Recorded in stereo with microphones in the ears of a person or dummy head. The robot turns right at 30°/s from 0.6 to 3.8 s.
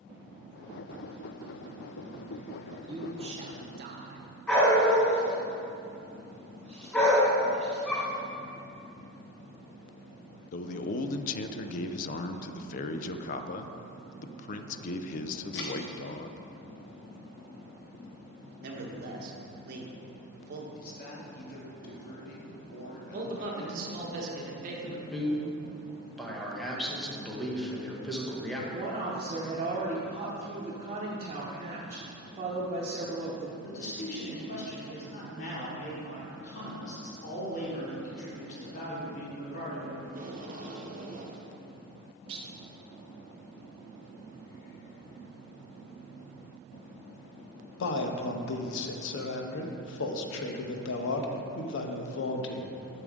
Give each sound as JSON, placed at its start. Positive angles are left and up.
{"t": 2.8, "sound": "a man speaking", "side_deg": -20, "distance_m": 0.6}
{"t": 4.5, "sound": "a dog barking", "side_deg": 5, "distance_m": 2.5}
{"t": 10.5, "sound": "a man speaking", "side_deg": 45, "distance_m": 0.5}
{"t": 15.5, "sound": "a thud", "side_deg": 65, "distance_m": 1.0}
{"t": 18.6, "sound": "a man speaking", "side_deg": -50, "distance_m": 1.4}
{"t": 20.8, "sound": "a woman speaking", "side_deg": 55, "distance_m": 1.8}
{"t": 23.1, "sound": "a man speaking", "side_deg": -45, "distance_m": 1.5}
{"t": 25.1, "sound": "a man speaking", "side_deg": 5, "distance_m": 1.3}
{"t": 28.7, "sound": "a woman speaking", "side_deg": -30, "distance_m": 0.8}
{"t": 33.6, "sound": "a man speaking", "side_deg": 50, "distance_m": 3.0}
{"t": 40.0, "sound": "tape being pulled", "side_deg": -40, "distance_m": 0.8}
{"t": 42.3, "sound": "a clunk", "side_deg": -30, "distance_m": 0.9}
{"t": 47.8, "sound": "a man speaking", "side_deg": 75, "distance_m": 0.9}